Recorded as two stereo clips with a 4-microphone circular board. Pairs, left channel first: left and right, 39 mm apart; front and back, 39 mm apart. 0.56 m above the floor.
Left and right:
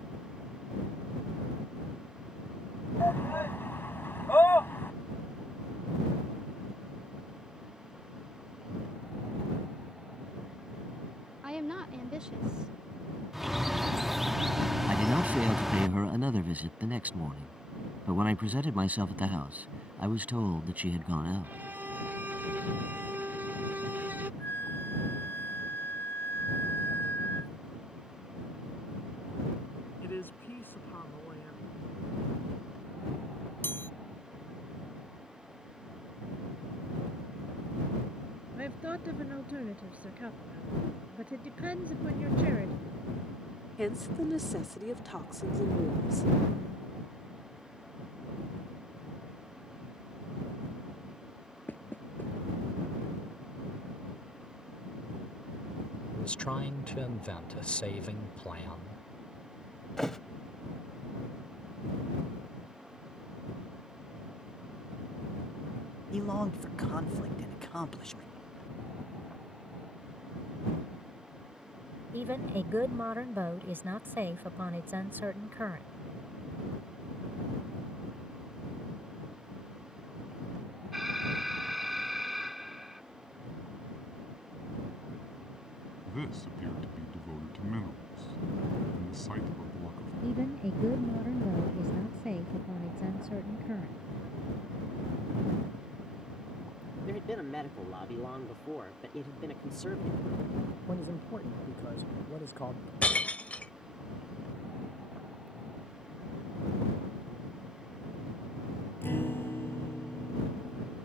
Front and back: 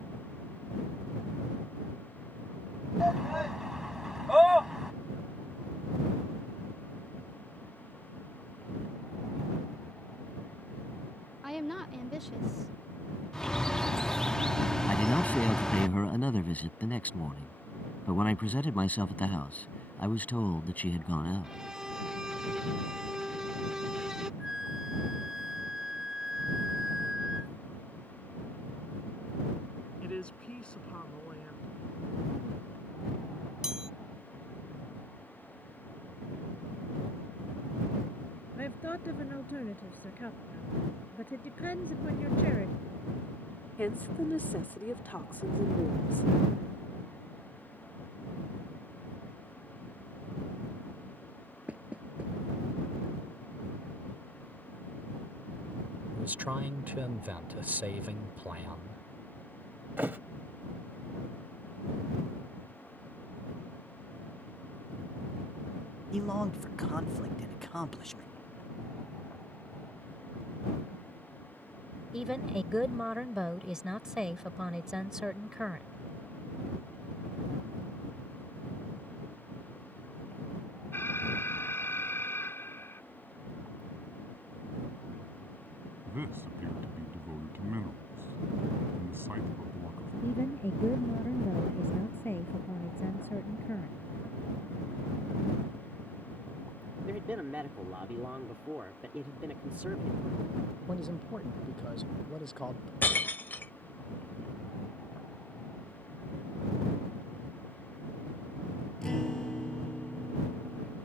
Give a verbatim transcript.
I am not ambitious. I did not fail to pay her another visit the next morning, but when I presented myself at the house, I was told that she had gone out. It is peace upon the land. I have thought of an alternative, Sir Captain, but it depends upon your charity. Hence the necessity of toxins and rules. He was trying to invent a saving plan. He longed for conflict and accomplishment. Even a good modern boat is not safe upon its uncertain current. This appeared to be devoted to minerals, in the sight of a block of... Even a good modern boat is not safe upon its uncertain current. There had been a medical lobby long before, but it had been a conservative group. Point is important because what is called...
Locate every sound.
3.0 s a shout: 105° left
11.4 s a woman speaking: 105° right
13.3 s a bird: 20° right
14.9 s a man speaking: 45° right
21.4 s a violin: 110° right
24.4 s a flute: 105° left
30.0 s a woman speaking: 60° left
33.6 s a chime: 105° left
38.6 s a woman speaking: 40° right
43.8 s a woman speaking: 5° right
51.7 s knocking: 125° left
56.1 s a man speaking: 145° left
60.0 s a thud: 165° left
66.1 s a man speaking: 55° left
72.1 s a woman speaking: 105° right
80.9 s an alarm: 10° right
86.1 s a man speaking: 170° left
90.2 s a woman speaking: 25° right
97.1 s a man speaking: 165° left
100.9 s a man speaking: 75° left
103.0 s breaking glass: 35° left
109.0 s a guitar: 70° left